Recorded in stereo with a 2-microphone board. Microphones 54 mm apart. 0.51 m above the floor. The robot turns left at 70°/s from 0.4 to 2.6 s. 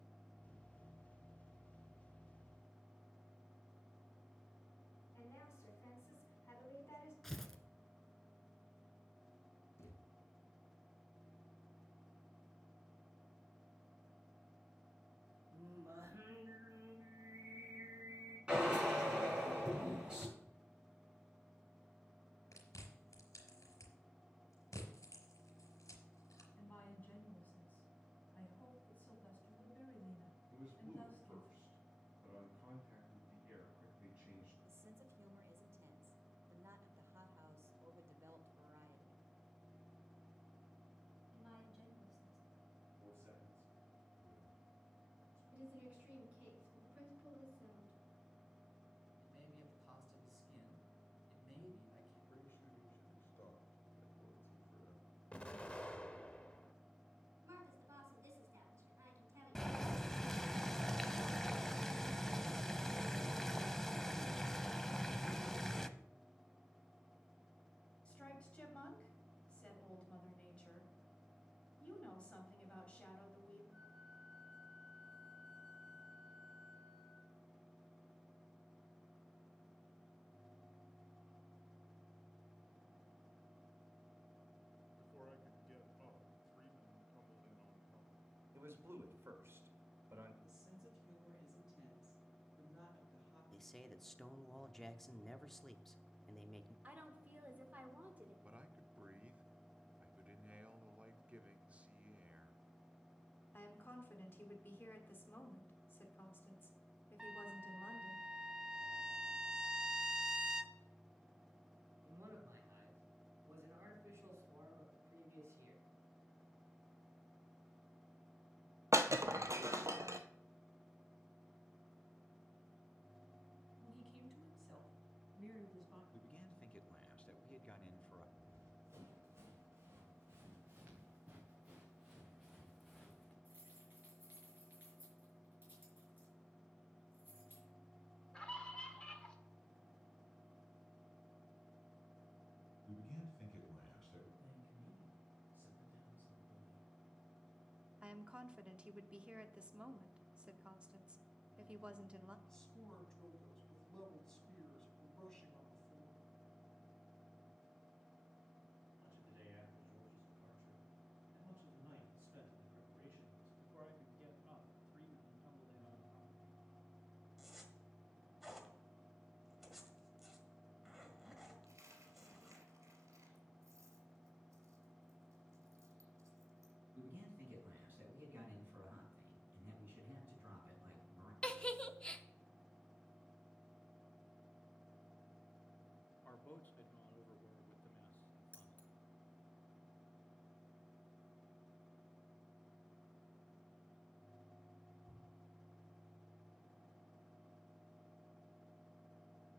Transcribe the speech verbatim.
And now, Sir Francis, I believe that is... In my ingenuousness, I hope that Sylvester will marry Lena. It was blue at first, but on contact with the air quickly changed. The sense of humor is intense, but not of the hothouse overdeveloped variety. In my ingenuousness. Four seconds. It is an extreme case, but the principle is sound. It may be at the cost of his skin. It may be like him. Pretty sure you should be stopped. Mark is the boss of this establishment. I can tell you. Stripes Chipmunk, said Old Mother Nature. You know something about Shadow the Weaver. It was blue at first, but on... The sense of humor is intense, but not of the hot... They say that Stonewall Jackson never sleeps, and they make... I don't feel as if I wanted it. But I could breathe. I could inhale the life-giving sea air. I am confident he would be here at this moment, said Constance, if he wasn't in London. In one of my hives was an artificial swarm of the previous year. When he came to himself, Mary was behind. We began to think at last that we had got in for a... We began to think at last that... I am confident he would be here at this moment, said Constance, if he wasn't in London. Swarm Drildos with leveled spears were rushing on the floor. Much of the day after George's departure, and much of the night spent in preparations before I could get up, three men tumbled in on top of me. We began to think at last that we had got in for a hot thing, and that we should have to drop it like Mark. Our boats had gone overboard with the masts and funnel.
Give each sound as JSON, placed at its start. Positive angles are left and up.
{"t": 5.1, "sound": "a woman speaking", "side_deg": 55, "distance_m": 3.5}
{"t": 7.2, "sound": "tearing paper", "side_deg": 5, "distance_m": 1.1}
{"t": 9.8, "sound": "a thud", "side_deg": 55, "distance_m": 3.0}
{"t": 15.5, "sound": "singing", "side_deg": -55, "distance_m": 3.0}
{"t": 18.5, "sound": "a drill", "side_deg": -15, "distance_m": 5.0}
{"t": 22.5, "sound": "chewing", "side_deg": 85, "distance_m": 4.5}
{"t": 26.6, "sound": "a woman speaking", "side_deg": 35, "distance_m": 4.0}
{"t": 30.5, "sound": "a man speaking", "side_deg": -20, "distance_m": 4.0}
{"t": 34.6, "sound": "a woman speaking", "side_deg": -60, "distance_m": 1.4}
{"t": 41.3, "sound": "a woman speaking", "side_deg": -5, "distance_m": 3.0}
{"t": 43.0, "sound": "a man speaking", "side_deg": -50, "distance_m": 4.0}
{"t": 45.5, "sound": "a woman speaking", "side_deg": -25, "distance_m": 6.0}
{"t": 49.2, "sound": "a man speaking", "side_deg": 0, "distance_m": 4.5}
{"t": 52.3, "sound": "a man speaking", "side_deg": 45, "distance_m": 2.0}
{"t": 55.3, "sound": "an explosion", "side_deg": 25, "distance_m": 0.9}
{"t": 57.4, "sound": "a woman speaking", "side_deg": -60, "distance_m": 4.0}
{"t": 59.5, "sound": "boiling", "side_deg": 10, "distance_m": 0.7}
{"t": 68.0, "sound": "a woman speaking", "side_deg": 20, "distance_m": 3.0}
{"t": 73.7, "sound": "a flute", "side_deg": 10, "distance_m": 3.0}
{"t": 85.0, "sound": "a man speaking", "side_deg": 5, "distance_m": 1.2}
{"t": 88.5, "sound": "a man speaking", "side_deg": -55, "distance_m": 1.6}
{"t": 90.4, "sound": "a woman speaking", "side_deg": -10, "distance_m": 6.5}
{"t": 93.5, "sound": "a man speaking", "side_deg": 5, "distance_m": 0.8}
{"t": 96.8, "sound": "a woman speaking", "side_deg": -30, "distance_m": 1.6}
{"t": 98.4, "sound": "a man speaking", "side_deg": -25, "distance_m": 0.9}
{"t": 103.5, "sound": "a woman speaking", "side_deg": 40, "distance_m": 1.4}
{"t": 107.2, "sound": "a trumpet", "side_deg": -15, "distance_m": 0.6}
{"t": 112.0, "sound": "a man speaking", "side_deg": -55, "distance_m": 3.5}
{"t": 118.9, "sound": "breaking glass", "side_deg": -70, "distance_m": 1.1}
{"t": 123.8, "sound": "a woman speaking", "side_deg": 0, "distance_m": 3.5}
{"t": 126.1, "sound": "a man speaking", "side_deg": 20, "distance_m": 0.7}
{"t": 128.4, "sound": "running footsteps", "side_deg": -50, "distance_m": 6.0}
{"t": 133.4, "sound": "keys jangling", "side_deg": -35, "distance_m": 5.0}
{"t": 138.3, "sound": "a scream", "side_deg": 15, "distance_m": 1.5}
{"t": 142.9, "sound": "a man speaking", "side_deg": 10, "distance_m": 5.5}
{"t": 144.4, "sound": "a woman speaking", "side_deg": -35, "distance_m": 2.5}
{"t": 148.0, "sound": "a woman speaking", "side_deg": -20, "distance_m": 0.7}
{"t": 152.5, "sound": "a woman speaking", "side_deg": 10, "distance_m": 3.0}
{"t": 159.0, "sound": "a man speaking", "side_deg": -30, "distance_m": 4.5}
{"t": 163.6, "sound": "a man speaking", "side_deg": -15, "distance_m": 1.4}
{"t": 167.4, "sound": "a zipper", "side_deg": -5, "distance_m": 1.7}
{"t": 171.7, "sound": "a dropped coin", "side_deg": -65, "distance_m": 3.0}
{"t": 176.9, "sound": "a man speaking", "side_deg": -35, "distance_m": 5.5}
{"t": 181.4, "sound": "a giggle", "side_deg": 15, "distance_m": 0.7}
{"t": 186.2, "sound": "a man speaking", "side_deg": 30, "distance_m": 0.9}
{"t": 188.5, "sound": "keys jangling", "side_deg": 30, "distance_m": 2.0}
{"t": 195.1, "sound": "a thud", "side_deg": 25, "distance_m": 4.0}